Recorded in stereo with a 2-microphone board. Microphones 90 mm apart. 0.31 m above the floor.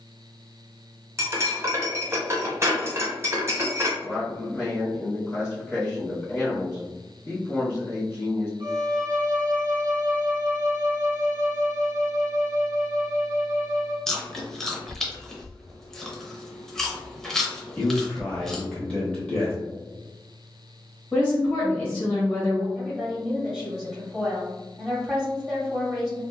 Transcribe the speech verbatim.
Like man in the classification of animals, he forms a genus. He was tried and condemned to death. What is important is to learn whether everybody knew that she was a trefoil, and her presence therefore raised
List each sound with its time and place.
1.2 s cutlery clinking: 30° right (ahead or behind), 1.0 m
4.0 s a man speaking: 30° left (ahead or behind), 1.7 m
8.6 s a violin: 30° right (ahead or behind), 1.1 m
14.1 s chewing: 5° left (ahead or behind), 0.7 m
17.8 s a man speaking: 10° left (ahead or behind), 0.9 m
21.1 s a woman speaking: 20° left (ahead or behind), 1.2 m
22.8 s a woman speaking: centre (ahead or behind), 1.5 m